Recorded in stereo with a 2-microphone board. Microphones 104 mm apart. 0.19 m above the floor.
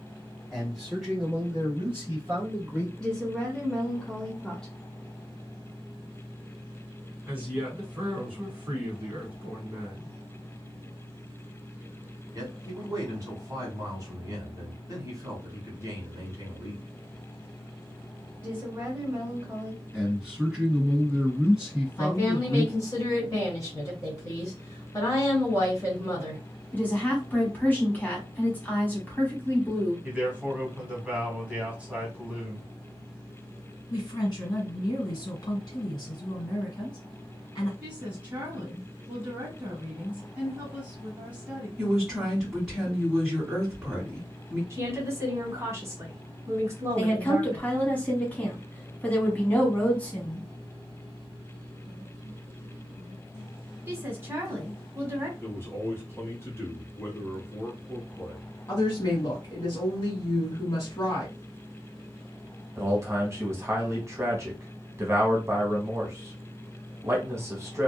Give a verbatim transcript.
And searching among their roots, he found a great... It is a rather melancholy thought. As yet, the furrows were free of the earth-born man. Yet he would wait until five miles from the end, and then he felt that he could gain and maintain a lead. It is a rather melancholy... And searching among their roots, he found... My family may consider it banishment, if they please, but I am a wife and mother. It is a half-bred Persian cat, and its eyes are perfectly blue. He therefore opened the valve of the outside balloon. We French are not nearly so punctilious as you Americans. And he says Charlie will direct our readings and help us with our study. He was trying to pretend he was your Earth party. He entered the sitting room cautiously, moving slowly. They had come to pilot us into camp, for there would be no road soon. He says Charlie will direct. There was always plenty to do, whether of work or play. Others may look. It is only you who must ride. At all times she was highly tragic, devoured by remorse, lightness of stress.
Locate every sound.
0.5 s a man speaking: 5° left (ahead or behind), 1.7 m; by 2.9 s 20° right (ahead or behind), 1.9 m
3.0 s a woman speaking: 10° left (ahead or behind), 1.5 m
7.3 s a woman speaking: 15° right (ahead or behind), 1.9 m
12.3 s a man speaking: 35° right (ahead or behind), 1.3 m
18.4 s a woman speaking: 20° right (ahead or behind), 1.6 m
19.9 s a man speaking: 10° right (ahead or behind), 2 m
22.0 s a woman speaking: 30° left (ahead or behind), 1.5 m
26.7 s a woman speaking: 15° left (ahead or behind), 1.1 m
30.0 s a man speaking: 15° right (ahead or behind), 1.1 m
33.9 s a woman speaking: 45° left (ahead or behind), 1.8 m
37.8 s a woman speaking: 20° right (ahead or behind), 1.1 m
41.8 s a woman speaking: 5° right (ahead or behind), 1.6 m
44.7 s a woman speaking: 30° right (ahead or behind), 1.1 m
47.0 s a woman speaking: 15° left (ahead or behind), 1.2 m
53.9 s a woman speaking: 20° right (ahead or behind), 1.3 m
55.4 s a man speaking: 25° left (ahead or behind), 1.3 m
58.7 s a woman speaking: 35° left (ahead or behind), 1.3 m
62.8 s a man speaking: 30° right (ahead or behind), 1.1 m